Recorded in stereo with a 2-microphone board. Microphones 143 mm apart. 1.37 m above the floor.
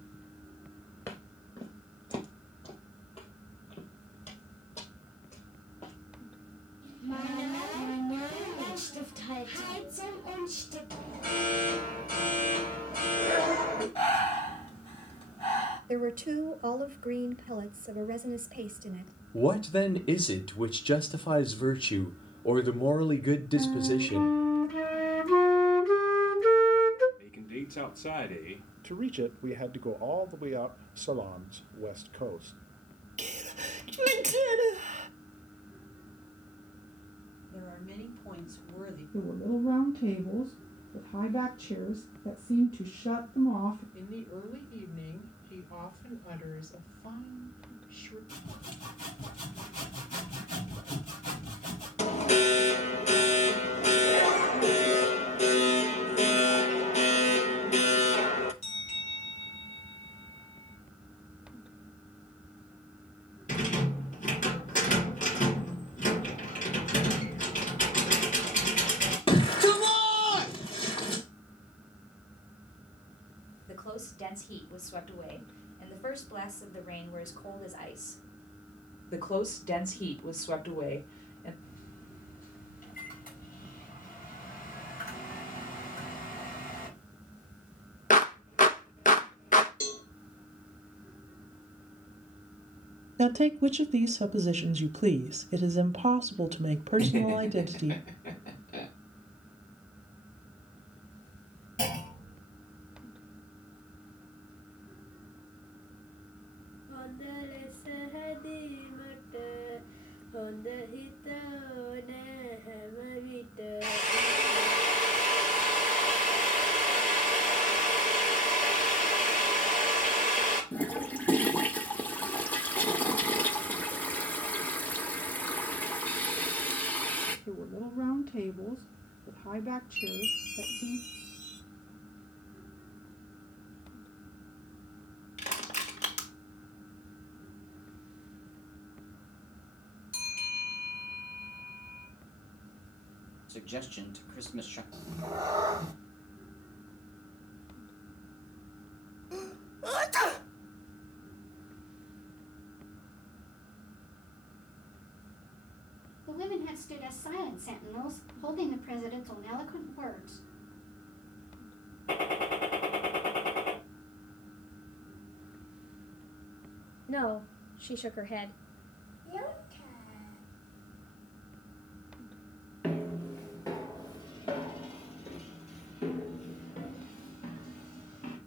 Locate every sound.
1.1 s footsteps: 20° left (ahead or behind), 1.6 m; by 5.9 s 55° left (ahead or behind), 3.5 m
6.8 s a cupboard door: 45° left (ahead or behind), 3.5 m
10.9 s an alarm: 75° left (ahead or behind), 6 m
13.9 s breathing: 40° left (ahead or behind), 2 m
15.9 s a woman speaking: 75° right (ahead or behind), 0.9 m
19.3 s a man speaking: 35° left (ahead or behind), 1.1 m
23.6 s a flute: 5° left (ahead or behind), 1.3 m
27.2 s a man speaking: 75° left (ahead or behind), 1.4 m
28.8 s a man speaking: 65° right (ahead or behind), 0.6 m
33.2 s a sneeze: 55° right (ahead or behind), 0.5 m
37.5 s a woman speaking: 75° left (ahead or behind), 6.5 m
39.1 s a woman speaking: 40° left (ahead or behind), 2.5 m
43.9 s a woman speaking: 85° left, 4 m
48.3 s sawing: 55° left (ahead or behind), 6.5 m
52.0 s an alarm: 55° left (ahead or behind), 0.7 m
58.6 s a bell: 50° left (ahead or behind), 5.5 m
63.5 s a rattle: 65° left (ahead or behind), 3 m
69.3 s a shout: 40° left (ahead or behind), 1.7 m
73.7 s a woman speaking: 60° left (ahead or behind), 3.5 m
79.1 s a woman speaking: 70° left (ahead or behind), 5 m
81.6 s a microwave: 75° left (ahead or behind), 5 m
88.1 s a clap: 65° left (ahead or behind), 0.8 m
89.8 s a cowbell: 75° left (ahead or behind), 3 m
93.2 s a woman speaking: 50° right (ahead or behind), 0.8 m
97.0 s laughter: 75° left (ahead or behind), 3 m
101.8 s a clunk: 75° left (ahead or behind), 3 m
106.9 s singing: 70° left (ahead or behind), 1.9 m
113.8 s a drill: 65° left (ahead or behind), 1.9 m
120.7 s a toilet flushing: 10° left (ahead or behind), 0.8 m
127.5 s a woman speaking: 75° left (ahead or behind), 1.8 m
130.0 s a chime: 60° left (ahead or behind), 1.3 m
135.4 s crushing: 55° left (ahead or behind), 2 m
140.1 s a bell: 75° left (ahead or behind), 2.5 m
143.5 s a man speaking: 50° left (ahead or behind), 2 m
144.9 s a cat meowing: 25° right (ahead or behind), 0.8 m
149.3 s a sneeze: centre (ahead or behind), 0.9 m
156.3 s a woman speaking: 65° left (ahead or behind), 3 m
162.1 s a gunshot: 75° left (ahead or behind), 4.5 m
167.1 s a woman speaking: 75° left (ahead or behind), 1.0 m
169.2 s a child speaking: 80° left, 3 m
172.8 s footsteps: 10° left (ahead or behind), 1.9 m; by 178.4 s 65° left (ahead or behind), 3 m